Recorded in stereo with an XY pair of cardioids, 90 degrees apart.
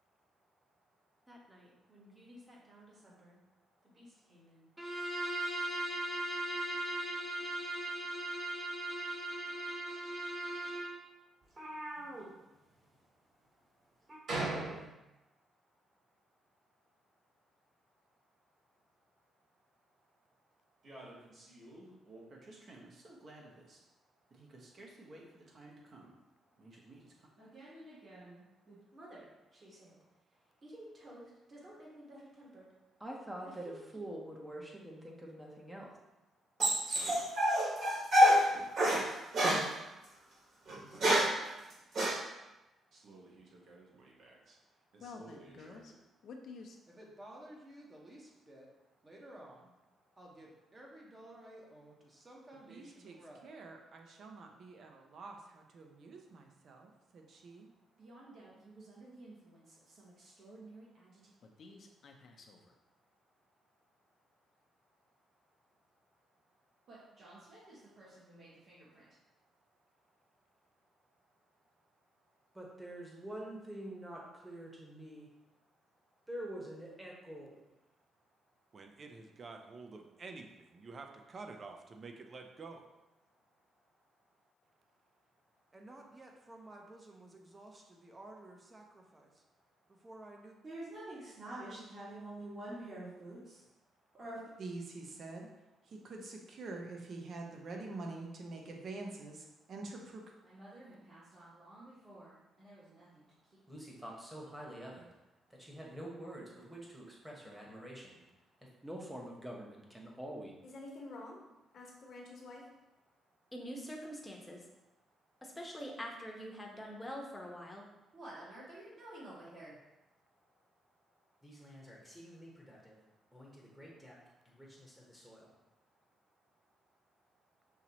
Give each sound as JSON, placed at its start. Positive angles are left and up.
{"t": 1.3, "sound": "a woman speaking", "azimuth_deg": -5, "distance_m": 1.0}
{"t": 4.8, "sound": "a violin", "azimuth_deg": -15, "distance_m": 1.1}
{"t": 11.4, "sound": "a cat meowing", "azimuth_deg": -35, "distance_m": 2.0}
{"t": 14.3, "sound": "a door slam", "azimuth_deg": -60, "distance_m": 2.5}
{"t": 20.8, "sound": "a man speaking", "azimuth_deg": -35, "distance_m": 2.5}
{"t": 22.3, "sound": "a man speaking", "azimuth_deg": -45, "distance_m": 1.2}
{"t": 27.4, "sound": "a woman speaking", "azimuth_deg": -20, "distance_m": 2.0}
{"t": 28.9, "sound": "a woman speaking", "azimuth_deg": -35, "distance_m": 1.8}
{"t": 33.0, "sound": "a woman speaking", "azimuth_deg": -10, "distance_m": 0.8}
{"t": 36.6, "sound": "a dog barking", "azimuth_deg": -55, "distance_m": 1.9}
{"t": 42.9, "sound": "a man speaking", "azimuth_deg": -60, "distance_m": 1.2}
{"t": 45.0, "sound": "a woman speaking", "azimuth_deg": 70, "distance_m": 0.7}
{"t": 46.9, "sound": "a woman speaking", "azimuth_deg": -25, "distance_m": 1.2}
{"t": 52.5, "sound": "a woman speaking", "azimuth_deg": -60, "distance_m": 0.7}
{"t": 58.0, "sound": "a woman speaking", "azimuth_deg": -55, "distance_m": 1.6}
{"t": 61.4, "sound": "a man speaking", "azimuth_deg": 55, "distance_m": 0.7}
{"t": 66.9, "sound": "a woman speaking", "azimuth_deg": -60, "distance_m": 1.4}
{"t": 72.5, "sound": "a woman speaking", "azimuth_deg": -10, "distance_m": 1.3}
{"t": 78.7, "sound": "a man speaking", "azimuth_deg": -40, "distance_m": 0.6}
{"t": 85.7, "sound": "a woman speaking", "azimuth_deg": -20, "distance_m": 0.8}
{"t": 90.6, "sound": "a woman speaking", "azimuth_deg": -35, "distance_m": 1.6}
{"t": 94.6, "sound": "a woman speaking", "azimuth_deg": -55, "distance_m": 0.9}
{"t": 100.4, "sound": "a woman speaking", "azimuth_deg": -25, "distance_m": 1.4}
{"t": 103.7, "sound": "a man speaking", "azimuth_deg": -5, "distance_m": 1.3}
{"t": 108.8, "sound": "a man speaking", "azimuth_deg": -5, "distance_m": 0.9}
{"t": 110.6, "sound": "a woman speaking", "azimuth_deg": 60, "distance_m": 1.0}
{"t": 113.5, "sound": "a woman speaking", "azimuth_deg": 15, "distance_m": 1.0}
{"t": 118.1, "sound": "a woman speaking", "azimuth_deg": -50, "distance_m": 2.0}
{"t": 121.4, "sound": "a man speaking", "azimuth_deg": 5, "distance_m": 1.1}